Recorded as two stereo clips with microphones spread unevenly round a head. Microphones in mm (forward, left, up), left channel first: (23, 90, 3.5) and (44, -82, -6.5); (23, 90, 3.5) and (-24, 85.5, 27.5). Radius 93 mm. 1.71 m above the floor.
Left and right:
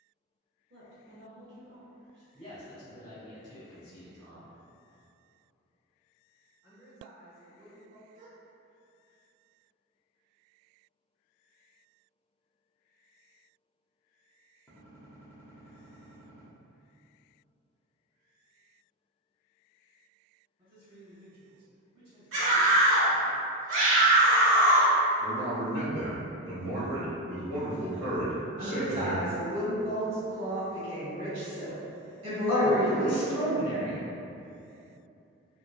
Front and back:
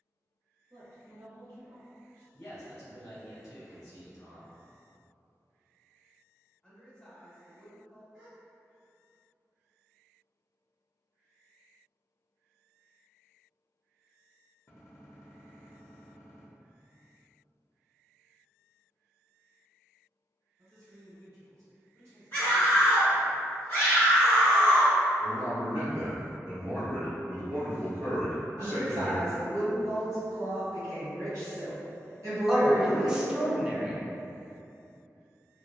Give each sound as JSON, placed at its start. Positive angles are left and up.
{"t": 0.7, "sound": "a woman speaking", "azimuth_deg": -115, "distance_m": 0.7}
{"t": 2.3, "sound": "a man speaking", "azimuth_deg": 35, "distance_m": 1.6}
{"t": 6.6, "sound": "a woman speaking", "azimuth_deg": 85, "distance_m": 1.3}
{"t": 8.1, "sound": "a gasp", "azimuth_deg": -65, "distance_m": 1.2}
{"t": 14.7, "sound": "a gunshot", "azimuth_deg": 20, "distance_m": 0.7}
{"t": 20.6, "sound": "a man speaking", "azimuth_deg": -150, "distance_m": 1.7}
{"t": 22.3, "sound": "a scream", "azimuth_deg": -80, "distance_m": 1.2}
{"t": 25.2, "sound": "a man speaking", "azimuth_deg": -80, "distance_m": 0.9}
{"t": 28.6, "sound": "a woman speaking", "azimuth_deg": -145, "distance_m": 1.6}
{"t": 32.5, "sound": "a man speaking", "azimuth_deg": 115, "distance_m": 0.8}